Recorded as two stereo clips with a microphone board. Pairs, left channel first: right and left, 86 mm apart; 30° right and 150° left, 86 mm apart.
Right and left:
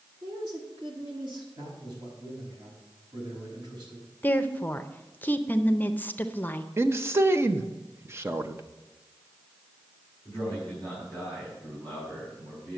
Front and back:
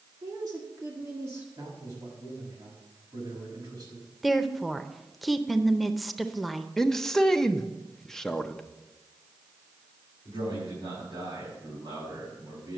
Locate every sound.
0.2 s a woman speaking: 115° left, 2 m; by 1.5 s 90° left, 2 m
1.6 s a man speaking: 115° left, 5 m
4.2 s a woman speaking: 120° right, 0.6 m
6.8 s a man speaking: 55° left, 0.7 m
10.2 s a man speaking: 130° left, 6 m